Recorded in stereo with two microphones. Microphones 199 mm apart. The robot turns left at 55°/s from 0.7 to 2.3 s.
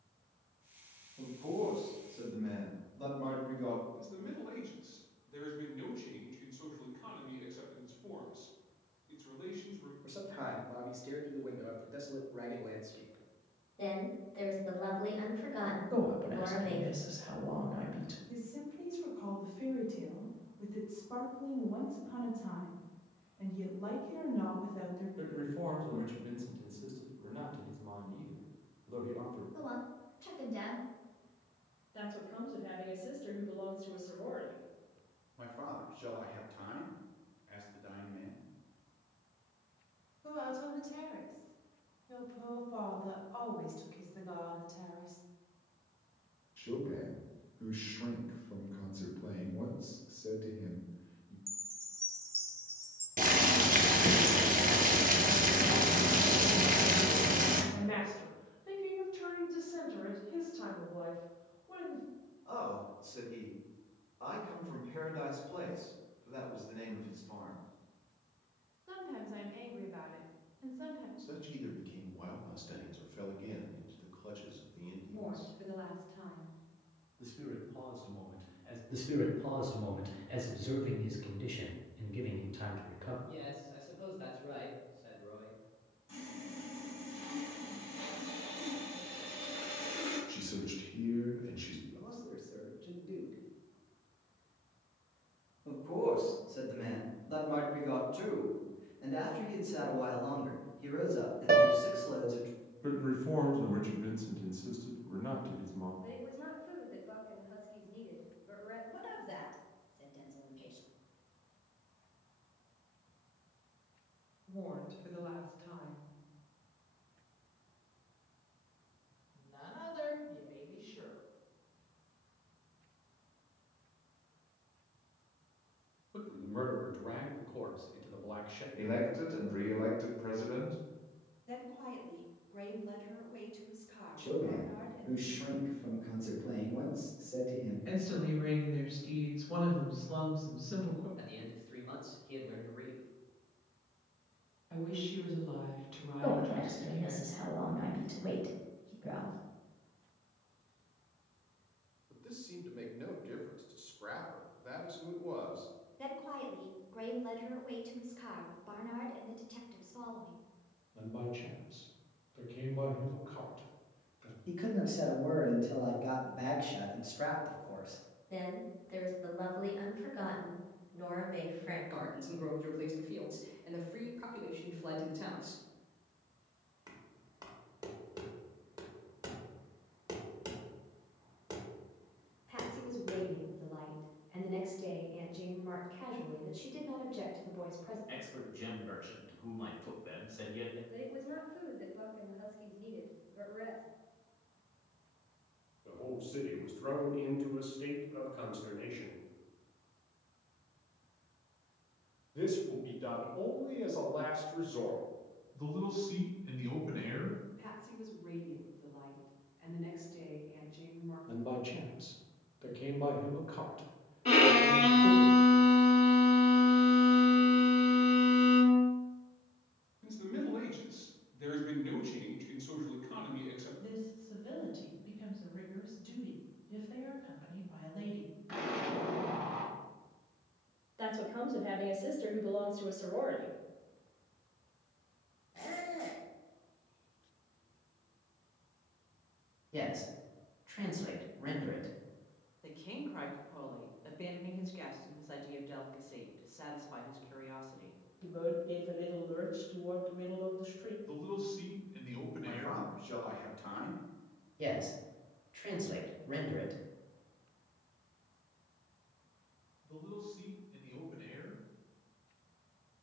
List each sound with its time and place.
1.2 s a man speaking: 145° right, 1.6 m; by 3.8 s 155° left, 1.6 m
3.9 s a man speaking: 20° left (ahead or behind), 1.4 m
10.0 s a man speaking: 15° right (ahead or behind), 0.8 m
13.8 s a woman speaking: 30° left (ahead or behind), 1.8 m
15.9 s a woman speaking: 15° right (ahead or behind), 1.1 m
18.3 s a woman speaking: 20° left (ahead or behind), 1.7 m
25.2 s a man speaking: 30° right (ahead or behind), 1.0 m
29.5 s a woman speaking: 15° left (ahead or behind), 1.6 m
31.9 s a woman speaking: 25° left (ahead or behind), 1.0 m
35.4 s a man speaking: 25° right (ahead or behind), 1.4 m
40.2 s a woman speaking: 20° left (ahead or behind), 1.3 m
46.6 s a man speaking: 10° left (ahead or behind), 1.1 m
51.5 s a chime: 30° right (ahead or behind), 0.5 m
53.2 s boiling: 45° right (ahead or behind), 0.5 m
57.7 s a woman speaking: 20° left (ahead or behind), 1.4 m
62.5 s a man speaking: 40° left (ahead or behind), 1.9 m
68.9 s a woman speaking: 15° right (ahead or behind), 0.9 m
71.2 s a man speaking: 25° left (ahead or behind), 0.9 m
75.1 s a woman speaking: 55° left (ahead or behind), 2.0 m
77.2 s a man speaking: 15° left (ahead or behind), 1.7 m
78.9 s a man speaking: 30° right (ahead or behind), 1.2 m
83.3 s a man speaking: 45° left (ahead or behind), 1.1 m
86.1 s sawing: 30° left (ahead or behind), 1.7 m
90.3 s a man speaking: 20° left (ahead or behind), 0.8 m
91.9 s a man speaking: 25° left (ahead or behind), 1.1 m
95.7 s a man speaking: 55° left (ahead or behind), 1.9 m
101.5 s a piano: 50° right (ahead or behind), 0.5 m
102.8 s a man speaking: 15° left (ahead or behind), 1.3 m
106.0 s a woman speaking: 10° left (ahead or behind), 0.9 m
108.9 s a woman speaking: 40° left (ahead or behind), 1.0 m
114.5 s a woman speaking: 10° left (ahead or behind), 1.2 m
119.3 s a woman speaking: 20° left (ahead or behind), 1.9 m
126.1 s a man speaking: 25° left (ahead or behind), 0.9 m
128.8 s a man speaking: 20° left (ahead or behind), 0.9 m
131.5 s a woman speaking: 50° left (ahead or behind), 1.3 m
134.2 s a man speaking: 15° left (ahead or behind), 1.4 m
137.8 s a woman speaking: 5° left (ahead or behind), 1.8 m
141.2 s a man speaking: 45° left (ahead or behind), 1.3 m
144.7 s a woman speaking: 30° left (ahead or behind), 1.8 m
146.2 s a woman speaking: 5° left (ahead or behind), 1.4 m
152.1 s a man speaking: 5° right (ahead or behind), 0.8 m
156.0 s a woman speaking: 5° left (ahead or behind), 1.0 m
160.9 s a man speaking: 35° left (ahead or behind), 1.6 m
164.5 s a man speaking: 45° left (ahead or behind), 1.2 m
168.3 s a woman speaking: 15° left (ahead or behind), 1.7 m
171.9 s a man speaking: 10° right (ahead or behind), 1.1 m
176.9 s knocking: 20° right (ahead or behind), 0.6 m
182.5 s a woman speaking: centre (ahead or behind), 1.3 m
188.1 s a man speaking: 10° left (ahead or behind), 1.9 m
190.9 s a woman speaking: 35° right (ahead or behind), 1.0 m
195.8 s a man speaking: 35° left (ahead or behind), 1.3 m
202.3 s a man speaking: 20° left (ahead or behind), 0.8 m
205.6 s a man speaking: 20° right (ahead or behind), 1.1 m
207.6 s a woman speaking: 50° left (ahead or behind), 1.9 m
211.3 s a man speaking: 30° left (ahead or behind), 0.9 m
214.2 s a violin: 35° left (ahead or behind), 0.5 m
220.0 s a man speaking: 55° left (ahead or behind), 1.4 m
223.8 s a woman speaking: 25° left (ahead or behind), 1.4 m
228.5 s an explosion: 5° right (ahead or behind), 1.3 m
231.0 s a woman speaking: 20° right (ahead or behind), 0.9 m
235.5 s a squeak: 30° left (ahead or behind), 1.2 m
239.7 s a man speaking: 15° right (ahead or behind), 1.5 m
242.6 s a woman speaking: 15° left (ahead or behind), 0.8 m
248.2 s a woman speaking: 15° left (ahead or behind), 1.8 m
251.0 s a man speaking: 5° left (ahead or behind), 0.9 m
252.4 s a man speaking: 30° left (ahead or behind), 1.2 m
254.6 s a man speaking: 40° right (ahead or behind), 1.1 m
259.8 s a man speaking: 40° left (ahead or behind), 1.4 m